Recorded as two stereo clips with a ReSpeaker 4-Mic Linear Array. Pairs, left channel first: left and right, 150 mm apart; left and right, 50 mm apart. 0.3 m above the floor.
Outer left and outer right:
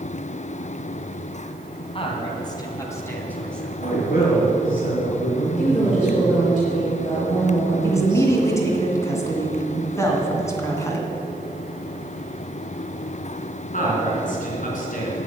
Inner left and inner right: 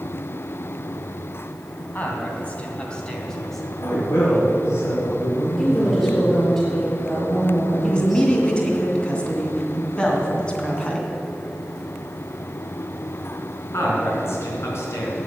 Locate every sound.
1.9 s a man speaking: 35° left (ahead or behind), 3 m; by 3.7 s 5° left (ahead or behind), 3 m
3.8 s a man speaking: 65° left (ahead or behind), 6 m
5.6 s a woman speaking: 10° left (ahead or behind), 5.5 m
7.8 s a woman speaking: 20° left (ahead or behind), 2.5 m
13.7 s a man speaking: 60° left (ahead or behind), 4.5 m